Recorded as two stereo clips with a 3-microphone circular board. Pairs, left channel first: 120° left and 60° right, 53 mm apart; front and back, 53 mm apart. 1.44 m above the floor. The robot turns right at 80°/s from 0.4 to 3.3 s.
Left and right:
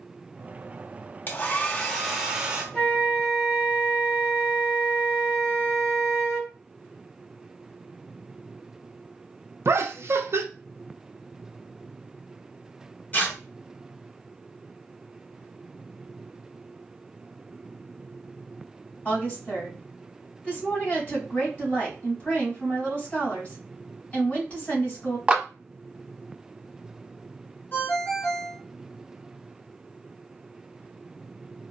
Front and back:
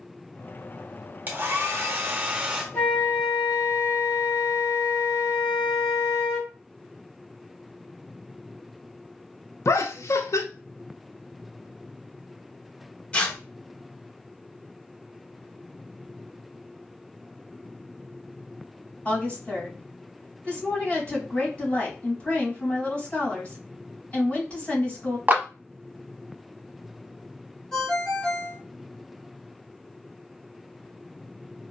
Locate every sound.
1.3 s a hair dryer: 140° left, 0.6 m; by 2.6 s 105° right, 0.6 m
2.7 s a flute: 45° left, 1.8 m; by 6.5 s 90° left, 1.8 m
9.7 s laughter: 25° right, 0.6 m
13.1 s tearing paper: 65° left, 0.8 m
19.1 s a woman speaking: 65° left, 2 m
25.3 s a clap: 125° right, 0.8 m
27.7 s a ringtone: 75° left, 1.0 m